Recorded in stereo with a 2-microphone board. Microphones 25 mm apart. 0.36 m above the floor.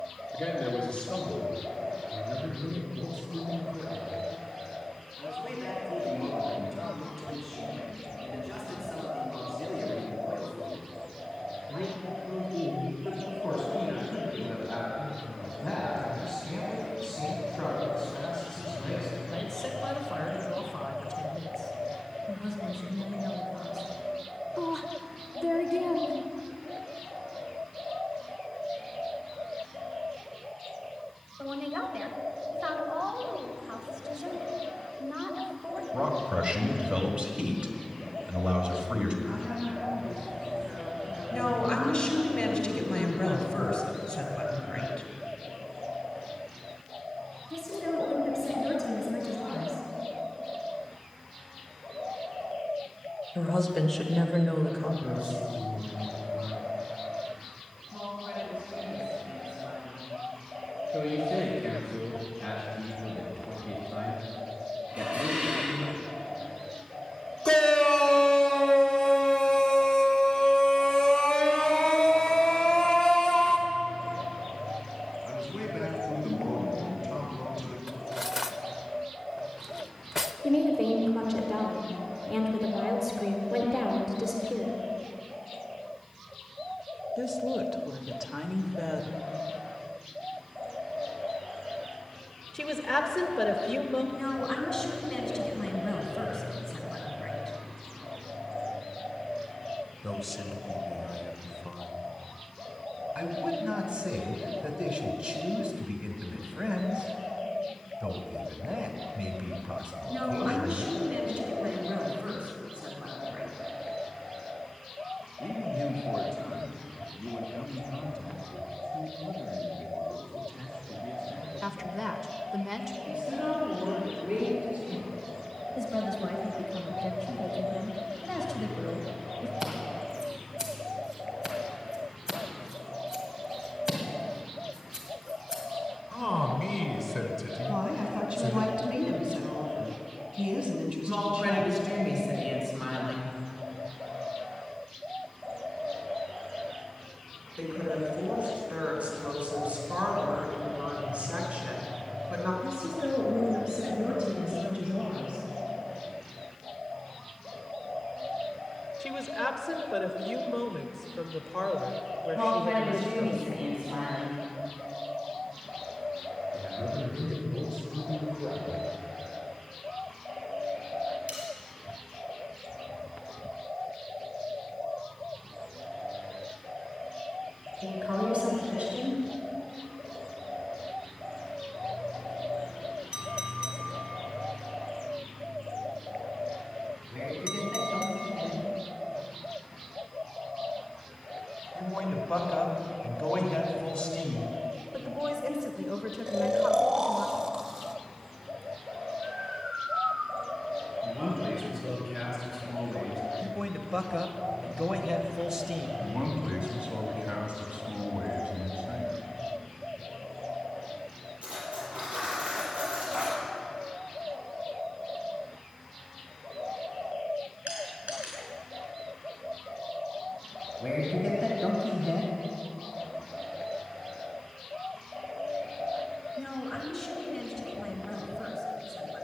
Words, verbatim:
Again, there was a stumble. Another dream was moving quickly. On its way back to the moon, Tom looked at his sheet and adjusted some of the auxiliary oil fluid. Of course, Peter couldn't let it happen. Now, he scampered the same truck as fast as his legs could take. I'd sit by the fire to draw fire for ten minutes. My husband should never know the cost. Oh, there again. So when they got there, they found all the houses deserted. Not a forty. Rock crushing develops heat and allows a freer to move. No, I'm sure we managed to get my umbrella first, said Button Great. This is really wouldn't upset your team as much as ours. Your husband should never know the cost. So you say, Council, asked me for the twentieth time, that on his way back through the moon, Tom looked at He made a vain clutch at Dolly, and with a wild scream went down and disappeared. This looked like a tiny feather. She was absent but a few moments. No, I'm sure we managed to get my umbrella first, said Button Great. No sympathy behind fun. I would not say that they should choose to be intimate friends, though even that may be possible. No, I'm sure we managed to get my umbrella first, said Button Great. Leaving him for a time, you would come in contact with two other individuals attached to the assignment. After that, the men his brother's wife had become objectionable to him, and as to the girl, Ah, me, said Titty. Why, I thought you would like to meet him, said Oliver. He is an interesting Small friend was Jamie, said Anne, smiling. They could have forced their explosives farther in the line section, but not this is the woman upset your team as much as yours. She was absent but a few moments from the parlor where Small she had was Jamie, said Anne, smiling. Can you call yourself Christian? Where is it that don't head? You're going to buck up and go ahead full steam. But the boys instantly overtook him and caught hold of him. One place was well cast in small waves. You're going to buck up and go ahead full steam. One place was well cast in small waves in the same. Where did you get that donkey head? No, I'm sure we managed to get my umbrella first, said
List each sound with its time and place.
0.3 s a man speaking: 45° left (ahead or behind), 1.6 m
2.1 s a man speaking: 45° right (ahead or behind), 4 m
5.2 s a man speaking: 10° right (ahead or behind), 5.5 m
11.7 s a man speaking: 10° left (ahead or behind), 3 m
13.2 s a man speaking: 15° left (ahead or behind), 3 m
19.3 s a man speaking: 20° left (ahead or behind), 1.3 m
22.3 s a woman speaking: 10° right (ahead or behind), 3.5 m
24.6 s a woman speaking: 10° right (ahead or behind), 0.9 m
31.4 s a woman speaking: 35° right (ahead or behind), 1.6 m
35.9 s a man speaking: 55° right (ahead or behind), 1.7 m
39.2 s a woman speaking: 65° right (ahead or behind), 4 m
41.3 s a woman speaking: 45° left (ahead or behind), 2 m
47.5 s a woman speaking: 5° left (ahead or behind), 5 m
53.4 s a woman speaking: 15° left (ahead or behind), 1.4 m
55.0 s a man speaking: 80° right, 5 m
57.9 s a woman speaking: 70° right (ahead or behind), 4 m
60.9 s a man speaking: 15° left (ahead or behind), 1.9 m
64.9 s dishes clattering: 80° right, 4.5 m
67.5 s a shout: 40° left (ahead or behind), 1.5 m
75.2 s a man speaking: 20° right (ahead or behind), 4 m
77.9 s cutlery clinking: 15° right (ahead or behind), 0.5 m
80.4 s a woman speaking: 20° right (ahead or behind), 1.3 m
87.2 s a woman speaking: 15° right (ahead or behind), 0.9 m
92.5 s a woman speaking: 25° left (ahead or behind), 1.1 m
94.1 s a woman speaking: 25° left (ahead or behind), 2.5 m
100.0 s a man speaking: centre (ahead or behind), 1.1 m
103.2 s a man speaking: 55° right (ahead or behind), 1.8 m
110.1 s a woman speaking: 70° right (ahead or behind), 3.5 m
115.4 s a man speaking: 30° left (ahead or behind), 1.5 m
121.6 s a woman speaking: 20° right (ahead or behind), 0.8 m
123.0 s a woman speaking: 75° right (ahead or behind), 6 m
125.8 s a woman speaking: 5° left (ahead or behind), 2.0 m
129.6 s scissors: 25° right (ahead or behind), 2 m
136.1 s a man speaking: 5° left (ahead or behind), 1.6 m
137.7 s a woman speaking: 50° right (ahead or behind), 2.5 m
141.1 s a woman speaking: 5° right (ahead or behind), 4 m
147.6 s a woman speaking: 75° right (ahead or behind), 4 m
152.6 s a woman speaking: 55° right (ahead or behind), 5 m
159.0 s a woman speaking: 15° left (ahead or behind), 1.0 m
162.3 s a woman speaking: 60° right (ahead or behind), 2.5 m
166.5 s a man speaking: 40° right (ahead or behind), 4.5 m
171.3 s cutlery clinking: 85° right, 4 m
177.8 s a woman speaking: 75° right (ahead or behind), 4.5 m
183.1 s a clink: 50° right (ahead or behind), 1.8 m
187.1 s a man speaking: 65° right (ahead or behind), 3 m
191.8 s a man speaking: 50° left (ahead or behind), 2.0 m
194.9 s a woman speaking: 25° right (ahead or behind), 0.9 m
196.3 s snoring: 35° right (ahead or behind), 0.9 m
201.0 s a man speaking: 20° right (ahead or behind), 4.5 m
203.4 s a man speaking: 35° right (ahead or behind), 1.2 m
206.0 s a man speaking: 60° right (ahead or behind), 1.8 m
211.4 s cutlery clinking: 60° right (ahead or behind), 6 m
217.7 s crushing: 70° right (ahead or behind), 5 m
220.8 s a man speaking: 40° right (ahead or behind), 1.9 m
226.4 s a woman speaking: 10° left (ahead or behind), 2.5 m